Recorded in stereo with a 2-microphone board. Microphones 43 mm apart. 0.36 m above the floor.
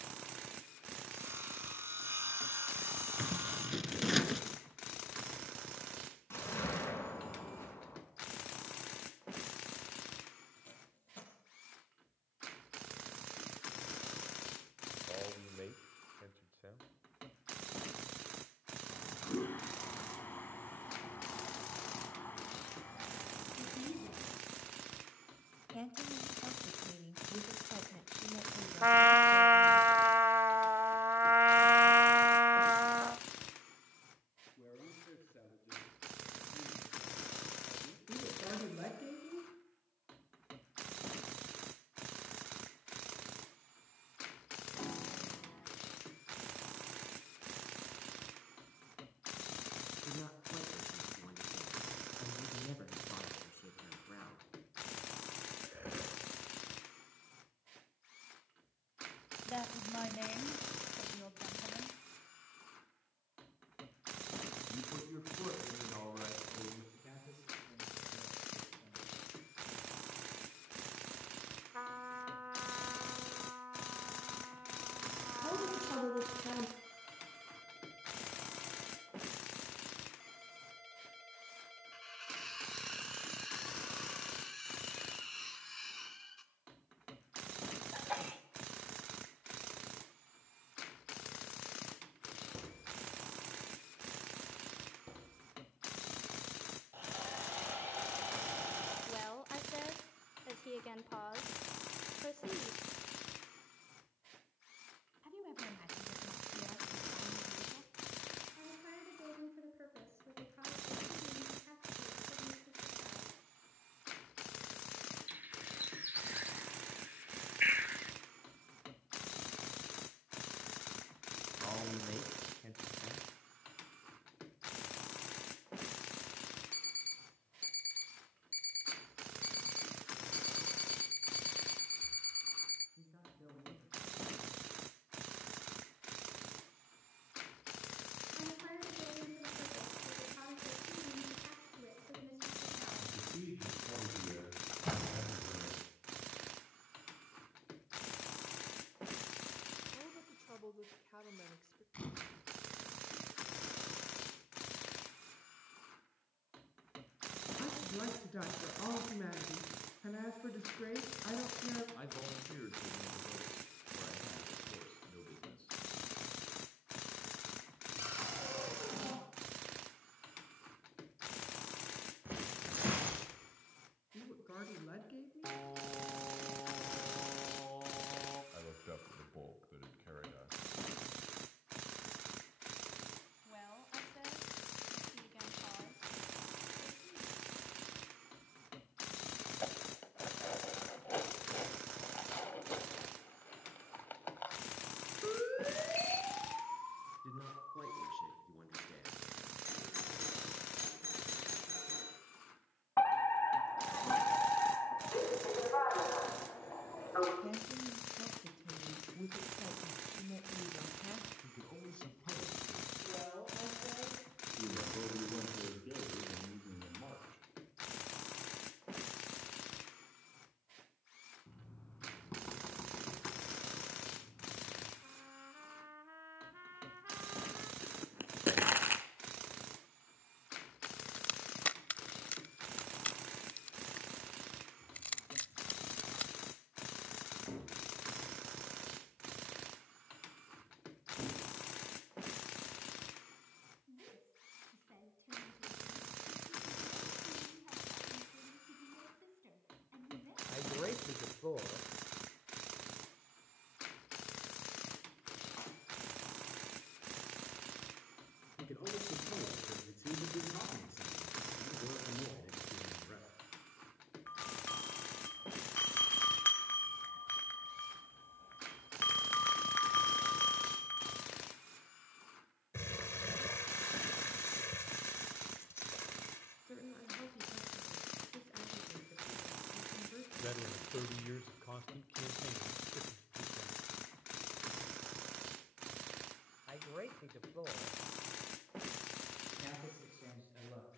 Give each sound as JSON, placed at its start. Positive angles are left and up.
{"t": 1.1, "sound": "sawing", "side_deg": -65, "distance_m": 1.4}
{"t": 3.2, "sound": "scissors", "side_deg": -5, "distance_m": 1.9}
{"t": 6.3, "sound": "a whoosh", "side_deg": 75, "distance_m": 5.0}
{"t": 10.6, "sound": "tape being pulled", "side_deg": 40, "distance_m": 4.5}
{"t": 15.0, "sound": "a man speaking", "side_deg": -45, "distance_m": 1.2}
{"t": 18.9, "sound": "a toilet flushing", "side_deg": 50, "distance_m": 0.8}
{"t": 23.6, "sound": "a woman speaking", "side_deg": -40, "distance_m": 3.5}
{"t": 25.7, "sound": "a woman speaking", "side_deg": -25, "distance_m": 1.8}
{"t": 28.8, "sound": "a trumpet", "side_deg": -65, "distance_m": 0.5}
{"t": 34.6, "sound": "a man speaking", "side_deg": 50, "distance_m": 7.5}
{"t": 38.1, "sound": "a woman speaking", "side_deg": -40, "distance_m": 6.5}
{"t": 44.8, "sound": "a piano", "side_deg": 40, "distance_m": 0.6}
{"t": 50.0, "sound": "a man speaking", "side_deg": 60, "distance_m": 4.0}
{"t": 55.6, "sound": "breathing", "side_deg": -50, "distance_m": 3.5}
{"t": 59.5, "sound": "a woman speaking", "side_deg": 25, "distance_m": 1.8}
{"t": 64.7, "sound": "a man speaking", "side_deg": -70, "distance_m": 4.5}
{"t": 66.9, "sound": "a man speaking", "side_deg": 0, "distance_m": 7.5}
{"t": 71.7, "sound": "a trumpet", "side_deg": -45, "distance_m": 0.6}
{"t": 75.4, "sound": "a woman speaking", "side_deg": 0, "distance_m": 7.5}
{"t": 76.8, "sound": "a ringtone", "side_deg": 5, "distance_m": 6.5}
{"t": 81.9, "sound": "cutlery clinking", "side_deg": 5, "distance_m": 2.0}
{"t": 87.9, "sound": "a sneeze", "side_deg": -30, "distance_m": 2.5}
{"t": 92.5, "sound": "a thud", "side_deg": -35, "distance_m": 4.5}
{"t": 96.9, "sound": "sawing", "side_deg": -60, "distance_m": 10.0}
{"t": 99.1, "sound": "a woman speaking", "side_deg": 20, "distance_m": 0.9}
{"t": 105.2, "sound": "a woman speaking", "side_deg": -35, "distance_m": 2.5}
{"t": 108.6, "sound": "a woman speaking", "side_deg": -75, "distance_m": 5.5}
{"t": 115.3, "sound": "a bird", "side_deg": -45, "distance_m": 0.6}
{"t": 121.6, "sound": "a man speaking", "side_deg": -15, "distance_m": 2.5}
{"t": 126.7, "sound": "an alarm clock", "side_deg": 30, "distance_m": 0.7}
{"t": 133.0, "sound": "a man speaking", "side_deg": -60, "distance_m": 5.5}
{"t": 138.3, "sound": "a woman speaking", "side_deg": -75, "distance_m": 6.5}
{"t": 143.0, "sound": "a man speaking", "side_deg": -60, "distance_m": 6.5}
{"t": 144.7, "sound": "a door slam", "side_deg": 0, "distance_m": 1.3}
{"t": 149.9, "sound": "a woman speaking", "side_deg": 15, "distance_m": 1.0}
{"t": 151.9, "sound": "a camera shutter", "side_deg": 30, "distance_m": 1.8}
{"t": 157.6, "sound": "a woman speaking", "side_deg": 20, "distance_m": 4.5}
{"t": 161.9, "sound": "a man speaking", "side_deg": 25, "distance_m": 4.0}
{"t": 168.0, "sound": "a cupboard door", "side_deg": -75, "distance_m": 8.0}
{"t": 172.2, "sound": "tearing paper", "side_deg": -45, "distance_m": 7.5}
{"t": 174.1, "sound": "a woman speaking", "side_deg": 30, "distance_m": 4.5}
{"t": 175.4, "sound": "singing", "side_deg": 35, "distance_m": 1.3}
{"t": 178.5, "sound": "a man speaking", "side_deg": -40, "distance_m": 1.7}
{"t": 183.4, "sound": "a woman speaking", "side_deg": 5, "distance_m": 2.0}
{"t": 189.6, "sound": "dishes clattering", "side_deg": 45, "distance_m": 1.4}
{"t": 195.2, "sound": "a siren", "side_deg": -25, "distance_m": 4.5}
{"t": 197.2, "sound": "a man speaking", "side_deg": 10, "distance_m": 5.0}
{"t": 199.7, "sound": "a doorbell", "side_deg": -75, "distance_m": 6.5}
{"t": 203.0, "sound": "a fire alarm", "side_deg": 60, "distance_m": 5.0}
{"t": 207.4, "sound": "a woman speaking", "side_deg": -15, "distance_m": 1.9}
{"t": 211.4, "sound": "a man speaking", "side_deg": 25, "distance_m": 3.0}
{"t": 213.0, "sound": "a woman speaking", "side_deg": -10, "distance_m": 9.5}
{"t": 214.6, "sound": "a man speaking", "side_deg": -15, "distance_m": 9.0}
{"t": 221.5, "sound": "knocking", "side_deg": 35, "distance_m": 2.5}
{"t": 225.0, "sound": "a trumpet", "side_deg": -75, "distance_m": 1.1}
{"t": 227.8, "sound": "a pop", "side_deg": -55, "distance_m": 1.3}
{"t": 230.8, "sound": "a crack", "side_deg": 35, "distance_m": 0.7}
{"t": 237.5, "sound": "a cupboard door", "side_deg": -75, "distance_m": 5.5}
{"t": 243.9, "sound": "a woman speaking", "side_deg": -70, "distance_m": 3.5}
{"t": 250.5, "sound": "a man speaking", "side_deg": 20, "distance_m": 1.2}
{"t": 255.6, "sound": "a snare drum", "side_deg": 75, "distance_m": 1.5}
{"t": 258.6, "sound": "a man speaking", "side_deg": 75, "distance_m": 5.0}
{"t": 264.3, "sound": "a doorbell", "side_deg": 55, "distance_m": 3.0}
{"t": 272.7, "sound": "crumpling", "side_deg": 70, "distance_m": 3.5}
{"t": 276.7, "sound": "a woman speaking", "side_deg": 25, "distance_m": 4.5}
{"t": 280.4, "sound": "a man speaking", "side_deg": 40, "distance_m": 1.0}
{"t": 286.7, "sound": "a man speaking", "side_deg": -40, "distance_m": 1.2}
{"t": 289.5, "sound": "a man speaking", "side_deg": -40, "distance_m": 7.5}